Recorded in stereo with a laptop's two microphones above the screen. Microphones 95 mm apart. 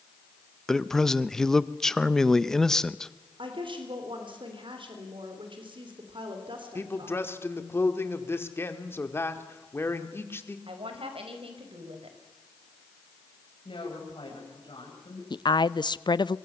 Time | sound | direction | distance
0.7 | a man speaking | 5° left (ahead or behind) | 0.9 m
3.4 | a woman speaking | 65° right (ahead or behind) | 3 m
6.8 | a man speaking | 25° left (ahead or behind) | 2.5 m
10.7 | a woman speaking | 80° right | 4.5 m
13.7 | a woman speaking | 65° left (ahead or behind) | 6.5 m
15.3 | a woman speaking | 55° left (ahead or behind) | 0.6 m